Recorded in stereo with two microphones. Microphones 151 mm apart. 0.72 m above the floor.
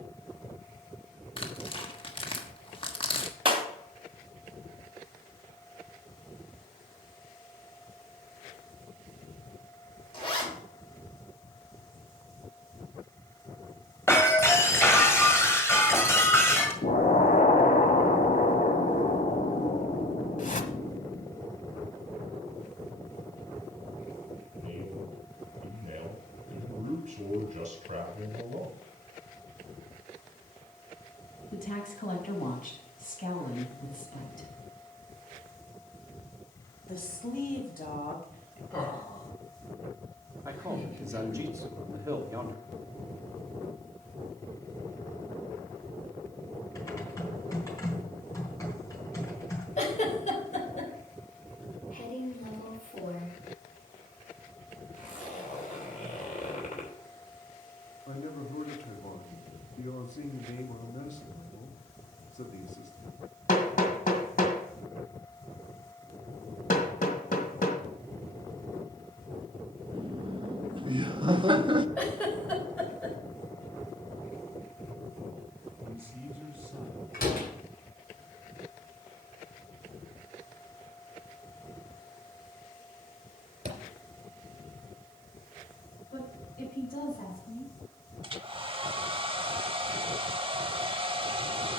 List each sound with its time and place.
1.4 s tearing paper: 35° left (ahead or behind), 1.3 m
3.5 s breaking glass: 35° right (ahead or behind), 2.5 m
10.1 s a zipper: 35° left (ahead or behind), 3.5 m
14.1 s breaking glass: 15° left (ahead or behind), 1.8 m
16.8 s an explosion: 65° left (ahead or behind), 1.2 m
20.4 s a whoosh: 55° left (ahead or behind), 1.0 m
24.6 s a man speaking: 55° right (ahead or behind), 3 m
31.5 s a woman speaking: 65° left (ahead or behind), 4 m
36.9 s a woman speaking: 70° left (ahead or behind), 3.5 m
38.7 s laughter: 10° left (ahead or behind), 3.5 m
40.5 s a man speaking: 20° right (ahead or behind), 1.6 m
46.8 s typing on a keyboard: 20° left (ahead or behind), 3.5 m
49.8 s a giggle: 50° left (ahead or behind), 3.5 m
51.9 s a woman speaking: 65° left (ahead or behind), 5.5 m
54.9 s a zipper: 55° left (ahead or behind), 3 m
58.1 s a man speaking: 50° left (ahead or behind), 1.5 m
63.5 s hammering: 65° left (ahead or behind), 1.9 m
69.9 s laughter: 35° right (ahead or behind), 0.7 m
72.0 s a giggle: 10° left (ahead or behind), 3 m
75.8 s a man speaking: centre (ahead or behind), 1.4 m
77.1 s a door slam: 80° left, 4 m
83.7 s a thud: 50° right (ahead or behind), 2.5 m
86.1 s a woman speaking: 80° left, 4 m
88.2 s a hair dryer: 35° right (ahead or behind), 0.5 m